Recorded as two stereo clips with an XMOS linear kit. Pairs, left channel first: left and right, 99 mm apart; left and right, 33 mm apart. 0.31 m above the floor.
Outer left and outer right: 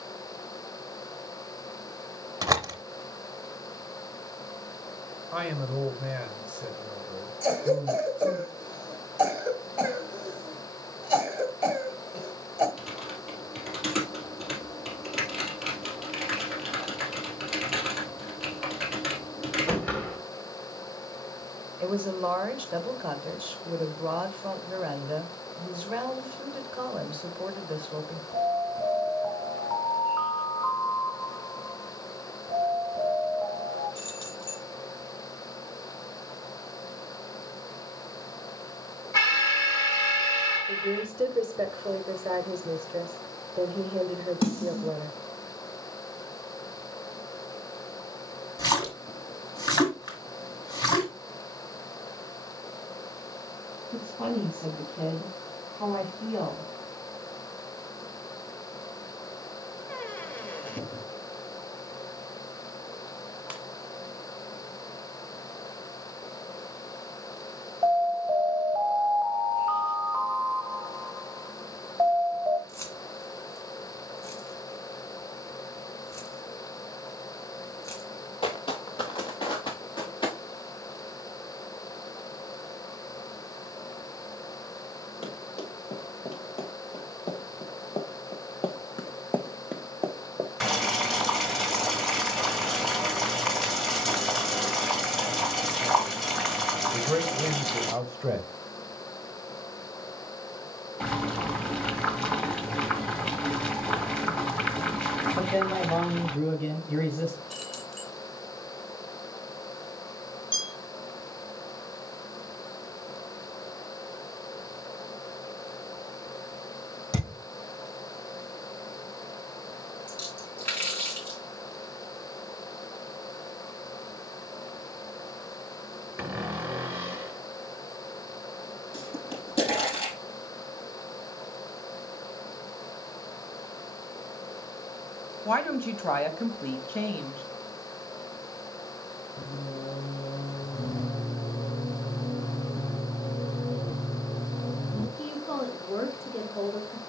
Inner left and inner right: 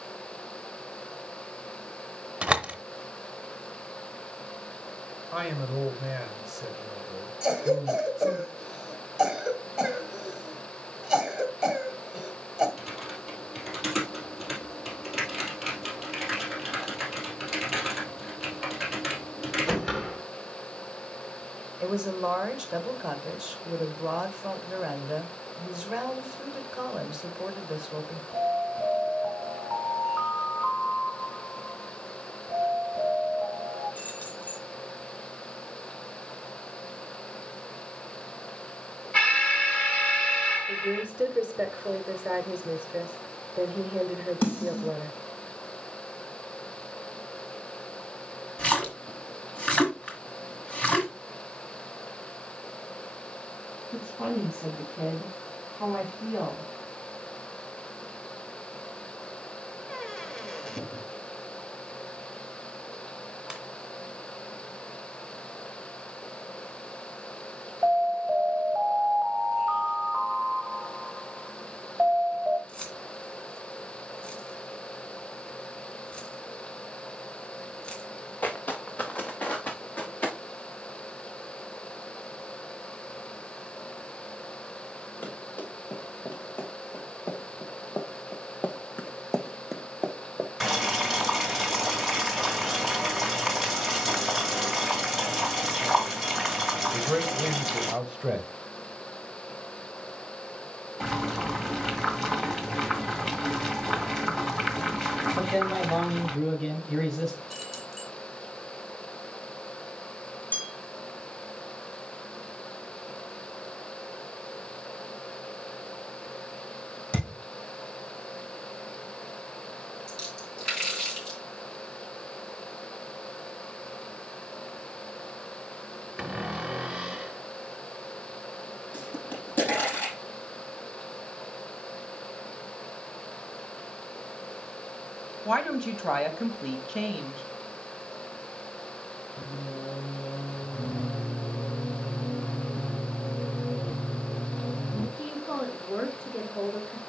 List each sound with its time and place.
2.4 s a door slam: 35° right (ahead or behind), 0.6 m
5.3 s a man speaking: 10° right (ahead or behind), 1.3 m
7.4 s a cough: 15° right (ahead or behind), 1.3 m
12.8 s typing on a keyboard: centre (ahead or behind), 3 m
19.6 s a whoosh: 15° left (ahead or behind), 1.8 m
21.8 s a woman speaking: 20° right (ahead or behind), 1.3 m
28.3 s an alarm: 25° left (ahead or behind), 4.5 m
34.0 s keys jangling: 65° left (ahead or behind), 3 m
39.1 s an alarm: 35° left (ahead or behind), 2.5 m
40.7 s a woman speaking: 30° right (ahead or behind), 0.9 m
44.4 s a snare drum: 60° left (ahead or behind), 5 m
48.6 s a splash: 45° left (ahead or behind), 1.7 m
53.9 s a woman speaking: 15° left (ahead or behind), 2.5 m
59.9 s a squeak: 15° left (ahead or behind), 0.8 m
63.5 s a ringtone: 15° right (ahead or behind), 2.5 m
67.8 s an alarm: 25° right (ahead or behind), 1.8 m
72.7 s keys jangling: 30° left (ahead or behind), 2.0 m
78.4 s footsteps: 60° left (ahead or behind), 1.1 m; by 80.4 s 55° left (ahead or behind), 3.5 m
85.2 s running footsteps: 80° left, 4.5 m; by 90.5 s 40° right (ahead or behind), 1.5 m
90.6 s boiling: centre (ahead or behind), 2 m
96.9 s a man speaking: 25° right (ahead or behind), 1.0 m
101.0 s boiling: 10° left (ahead or behind), 1.4 m
105.4 s a man speaking: 20° left (ahead or behind), 1.3 m
107.5 s keys jangling: centre (ahead or behind), 2.5 m
110.5 s a bell: 60° left (ahead or behind), 3 m
117.1 s a thud: 40° left (ahead or behind), 4 m
120.1 s a splash: 20° left (ahead or behind), 4 m
126.2 s a cupboard door: 25° right (ahead or behind), 1.0 m
128.9 s a pop: 70° left (ahead or behind), 5.5 m
135.4 s a woman speaking: 25° left (ahead or behind), 1.6 m
139.4 s singing: 50° left (ahead or behind), 1.2 m
145.2 s a woman speaking: 30° left (ahead or behind), 3.5 m